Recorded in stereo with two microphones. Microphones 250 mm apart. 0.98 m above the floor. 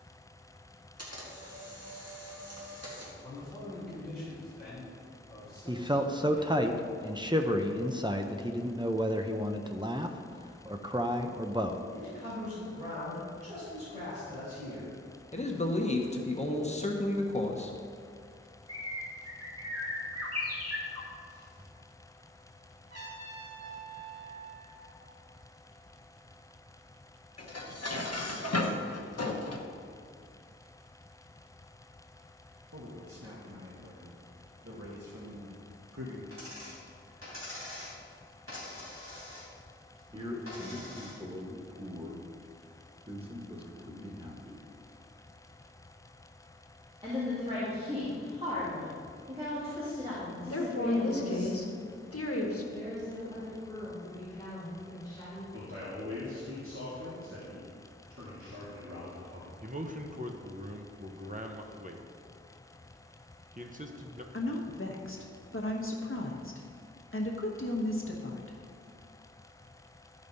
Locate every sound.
1.0 s a camera shutter: 75° right (ahead or behind), 1.6 m
3.2 s a man speaking: centre (ahead or behind), 2.5 m
5.7 s a man speaking: 20° right (ahead or behind), 0.5 m
11.9 s a man speaking: 30° right (ahead or behind), 3.5 m
15.3 s a man speaking: 25° left (ahead or behind), 1.0 m
18.7 s a bird: 65° right (ahead or behind), 1.9 m
22.9 s a trumpet: 75° right (ahead or behind), 1.8 m
27.4 s dishes clattering: 75° left (ahead or behind), 0.8 m
32.7 s a man speaking: 65° right (ahead or behind), 1.3 m
36.3 s a dropped coin: 65° right (ahead or behind), 3.5 m
40.1 s a man speaking: 20° right (ahead or behind), 1.3 m
47.0 s a woman speaking: 20° right (ahead or behind), 1.9 m
50.5 s a woman speaking: 65° left (ahead or behind), 1.3 m
52.7 s a woman speaking: 15° left (ahead or behind), 3.5 m
55.5 s a man speaking: 60° right (ahead or behind), 1.9 m
59.6 s a man speaking: 30° right (ahead or behind), 0.7 m
64.3 s a woman speaking: 55° left (ahead or behind), 1.1 m